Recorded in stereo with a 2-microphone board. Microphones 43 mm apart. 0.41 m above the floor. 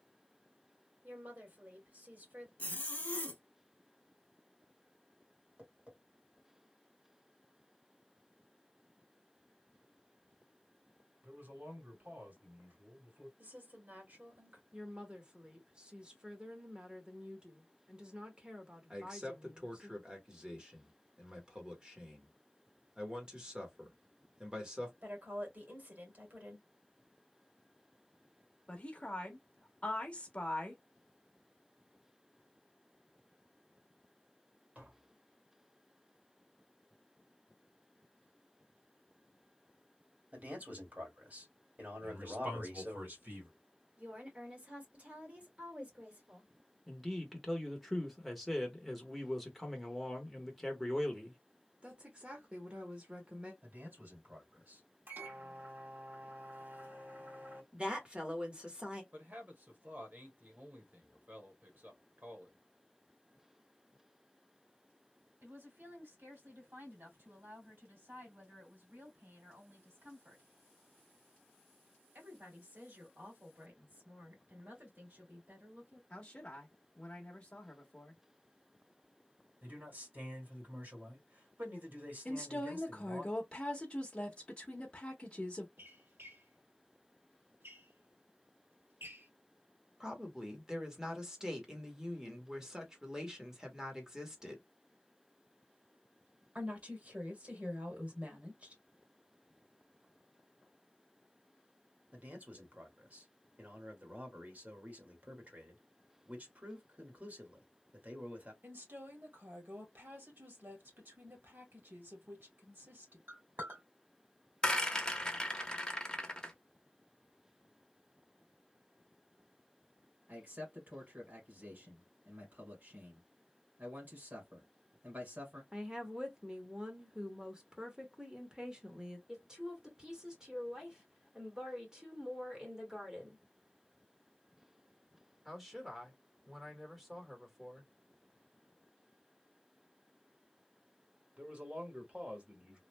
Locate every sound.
1.0 s a woman speaking: 50° right (ahead or behind), 1.9 m
2.6 s a zipper: 45° left (ahead or behind), 0.8 m
5.6 s tapping: 35° right (ahead or behind), 1.4 m
11.2 s a man speaking: 55° right (ahead or behind), 2.5 m
13.4 s a woman speaking: 50° right (ahead or behind), 1.9 m
14.7 s a woman speaking: 25° right (ahead or behind), 0.8 m
18.9 s a man speaking: 20° right (ahead or behind), 1.1 m
25.0 s a woman speaking: 50° right (ahead or behind), 1.5 m
28.7 s a woman speaking: 30° left (ahead or behind), 0.9 m
34.8 s tapping: 35° right (ahead or behind), 1.3 m
40.3 s a man speaking: 45° right (ahead or behind), 1.8 m
42.0 s a man speaking: 55° right (ahead or behind), 2.5 m
44.0 s a woman speaking: 35° right (ahead or behind), 1.5 m
46.9 s a man speaking: centre (ahead or behind), 0.8 m
51.8 s a woman speaking: 30° right (ahead or behind), 0.8 m
53.6 s a man speaking: 55° right (ahead or behind), 2 m
55.1 s a microwave: 55° right (ahead or behind), 1.8 m
57.7 s a woman speaking: 25° right (ahead or behind), 1.1 m
59.1 s a man speaking: 45° right (ahead or behind), 1.2 m
65.4 s a woman speaking: 65° right (ahead or behind), 2.0 m
72.2 s a woman speaking: 60° right (ahead or behind), 1.8 m
76.1 s a man speaking: 30° left (ahead or behind), 0.9 m
79.6 s a man speaking: 50° right (ahead or behind), 2 m
82.2 s a woman speaking: 25° left (ahead or behind), 0.9 m
85.8 s a squeak: 75° right (ahead or behind), 1.7 m
90.0 s a woman speaking: 15° right (ahead or behind), 1.0 m
96.5 s a woman speaking: 35° right (ahead or behind), 1.6 m
102.1 s a man speaking: 40° right (ahead or behind), 1.3 m
108.6 s a woman speaking: 55° right (ahead or behind), 1.6 m
113.3 s a clink: 65° right (ahead or behind), 1.8 m
114.6 s a rattle: 20° left (ahead or behind), 0.7 m
120.3 s a man speaking: 45° right (ahead or behind), 1.5 m
125.7 s a woman speaking: 20° right (ahead or behind), 0.8 m
129.3 s a woman speaking: 15° right (ahead or behind), 1.4 m
135.4 s a man speaking: 5° right (ahead or behind), 1.3 m
141.4 s a man speaking: 30° right (ahead or behind), 0.9 m